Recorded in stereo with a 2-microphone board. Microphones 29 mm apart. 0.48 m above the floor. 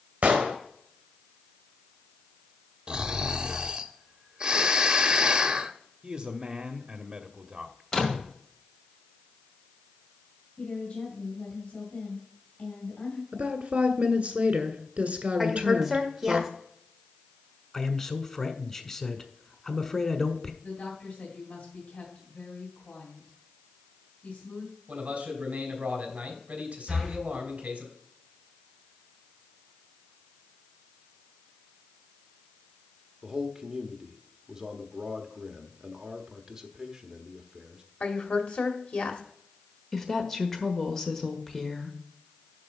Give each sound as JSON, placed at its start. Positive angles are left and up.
{"t": 0.2, "sound": "an explosion", "side_deg": -50, "distance_m": 2.0}
{"t": 2.9, "sound": "snoring", "side_deg": -30, "distance_m": 0.7}
{"t": 6.0, "sound": "a man speaking", "side_deg": -25, "distance_m": 0.9}
{"t": 7.9, "sound": "a door slam", "side_deg": 25, "distance_m": 2.0}
{"t": 10.6, "sound": "a woman speaking", "side_deg": 50, "distance_m": 3.0}
{"t": 13.3, "sound": "a woman speaking", "side_deg": -45, "distance_m": 1.5}
{"t": 15.4, "sound": "a woman speaking", "side_deg": -5, "distance_m": 1.6}
{"t": 17.7, "sound": "a man speaking", "side_deg": 20, "distance_m": 1.3}
{"t": 20.6, "sound": "a woman speaking", "side_deg": 75, "distance_m": 3.0}
{"t": 24.9, "sound": "a man speaking", "side_deg": -55, "distance_m": 2.5}
{"t": 26.9, "sound": "breathing", "side_deg": 5, "distance_m": 2.5}
{"t": 33.2, "sound": "a man speaking", "side_deg": -15, "distance_m": 1.2}
{"t": 38.0, "sound": "a woman speaking", "side_deg": 60, "distance_m": 1.9}
{"t": 39.9, "sound": "a woman speaking", "side_deg": 15, "distance_m": 1.2}